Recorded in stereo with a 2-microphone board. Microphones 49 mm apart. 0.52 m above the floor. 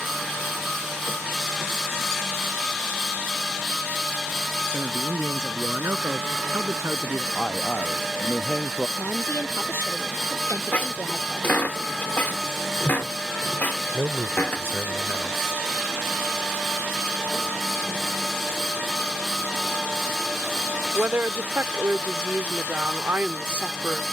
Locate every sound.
4.7 s a man speaking: 80° right
7.3 s a man speaking: 30° left (ahead or behind)
9.0 s a woman speaking: 55° left (ahead or behind)
10.5 s a squeak: 40° left (ahead or behind)
13.9 s a man speaking: 60° right (ahead or behind)
20.9 s a woman speaking: 45° right (ahead or behind)